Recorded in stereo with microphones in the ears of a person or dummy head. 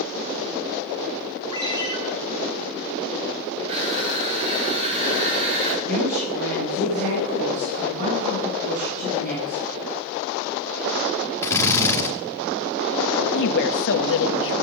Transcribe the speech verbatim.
Bridge ran zigzag course from one copper push to the next. He wears so little.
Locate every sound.
1.5 s a ringtone: 25° right (ahead or behind), 6 m
3.7 s crushing: 35° right (ahead or behind), 4 m
5.8 s a woman speaking: 45° right (ahead or behind), 8.5 m
11.4 s a drill: 15° left (ahead or behind), 1.5 m
13.3 s a woman speaking: 65° left (ahead or behind), 1.1 m